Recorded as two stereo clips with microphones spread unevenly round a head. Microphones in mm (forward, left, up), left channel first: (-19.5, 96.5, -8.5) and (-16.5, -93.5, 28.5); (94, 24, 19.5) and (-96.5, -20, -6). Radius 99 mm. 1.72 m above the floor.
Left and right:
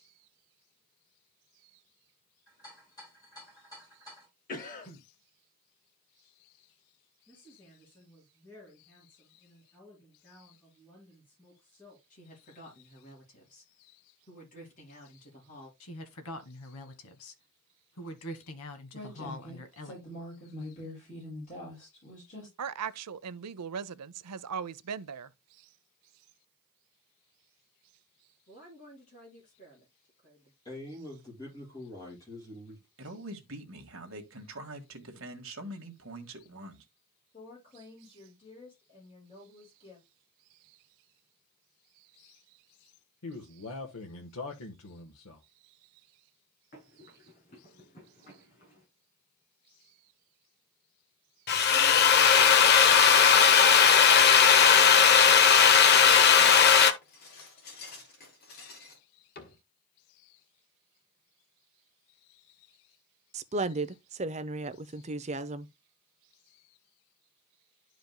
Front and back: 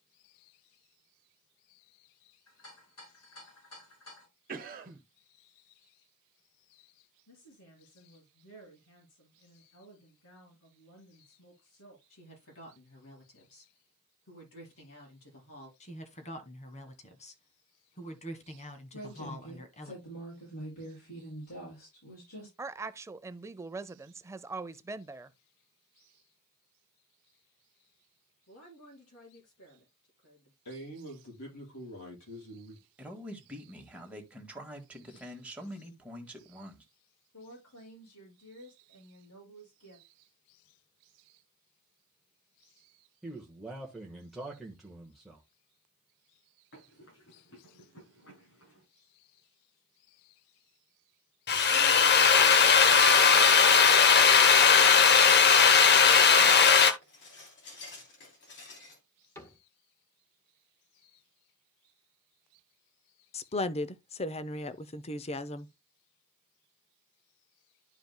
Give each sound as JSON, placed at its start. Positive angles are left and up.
{"t": 2.5, "sound": "a rattle", "azimuth_deg": 15, "distance_m": 5.5}
{"t": 4.5, "sound": "a cough", "azimuth_deg": 145, "distance_m": 1.7}
{"t": 7.3, "sound": "a woman speaking", "azimuth_deg": 10, "distance_m": 3.5}
{"t": 12.1, "sound": "a woman speaking", "azimuth_deg": 40, "distance_m": 4.5}
{"t": 15.8, "sound": "a woman speaking", "azimuth_deg": 70, "distance_m": 1.5}
{"t": 18.9, "sound": "a woman speaking", "azimuth_deg": 35, "distance_m": 6.5}
{"t": 22.6, "sound": "a woman speaking", "azimuth_deg": -90, "distance_m": 0.5}
{"t": 28.5, "sound": "a woman speaking", "azimuth_deg": 35, "distance_m": 5.0}
{"t": 30.6, "sound": "a man speaking", "azimuth_deg": 15, "distance_m": 5.0}
{"t": 33.0, "sound": "a man speaking", "azimuth_deg": -80, "distance_m": 1.6}
{"t": 37.3, "sound": "a woman speaking", "azimuth_deg": 25, "distance_m": 8.0}
{"t": 43.2, "sound": "a man speaking", "azimuth_deg": 100, "distance_m": 1.2}
{"t": 46.7, "sound": "running footsteps", "azimuth_deg": 40, "distance_m": 8.5}
{"t": 51.5, "sound": "a drill", "azimuth_deg": 45, "distance_m": 1.0}
{"t": 57.0, "sound": "dishes clattering", "azimuth_deg": 45, "distance_m": 3.0}
{"t": 59.4, "sound": "a cupboard door", "azimuth_deg": 70, "distance_m": 1.5}
{"t": 63.3, "sound": "a woman speaking", "azimuth_deg": -40, "distance_m": 0.5}